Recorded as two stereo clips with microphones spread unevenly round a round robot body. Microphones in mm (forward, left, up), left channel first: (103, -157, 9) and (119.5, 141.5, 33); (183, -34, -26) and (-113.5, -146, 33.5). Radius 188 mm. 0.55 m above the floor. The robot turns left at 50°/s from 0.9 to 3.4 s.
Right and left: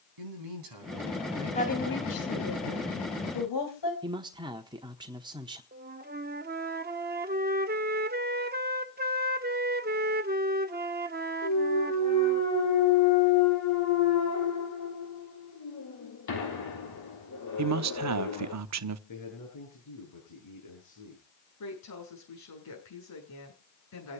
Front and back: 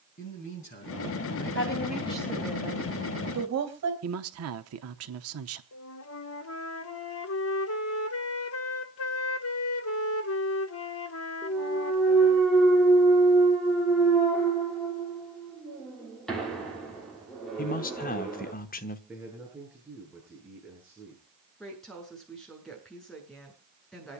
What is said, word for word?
In the meantime, having reached the wolf, he must have the option of sunshine. He must have the option of... They had nothing to do but to eat and sleep. Fate tells us we shall get pizza again, and I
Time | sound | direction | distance
0.2 | a man speaking | 90° left | 4 m
1.6 | a woman speaking | 25° right | 4.5 m
4.0 | a man speaking | 160° left | 0.9 m
5.7 | a flute | 30° left | 1.2 m
11.4 | a clunk | 70° right | 6.5 m
17.6 | a man speaking | 70° left | 0.9 m
19.1 | a man speaking | 75° right | 9 m
21.6 | a woman speaking | 65° right | 8 m